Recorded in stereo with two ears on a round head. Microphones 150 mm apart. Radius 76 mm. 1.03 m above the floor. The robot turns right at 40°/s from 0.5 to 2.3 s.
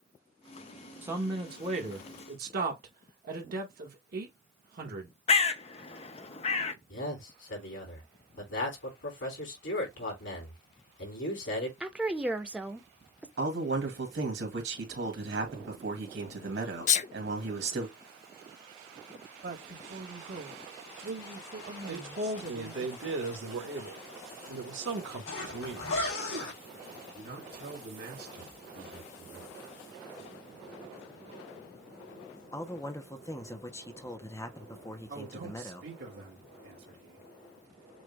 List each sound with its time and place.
1.0 s a man speaking: 10° right (ahead or behind), 1.4 m; by 5.1 s 55° right (ahead or behind), 1.4 m
5.3 s a bird: 35° left (ahead or behind), 0.5 m
6.9 s a man speaking: 65° left (ahead or behind), 3 m
11.8 s a woman speaking: 5° right (ahead or behind), 0.8 m
13.4 s a man speaking: 65° right (ahead or behind), 2 m
16.9 s a sneeze: 40° left (ahead or behind), 0.5 m
19.4 s a woman speaking: 65° right (ahead or behind), 2 m
21.9 s a man speaking: 70° right (ahead or behind), 1.4 m
25.3 s a zipper: 85° left, 3 m
27.1 s a man speaking: 60° right (ahead or behind), 2.5 m
32.5 s a man speaking: 15° left (ahead or behind), 0.8 m
35.1 s a man speaking: 65° right (ahead or behind), 1.9 m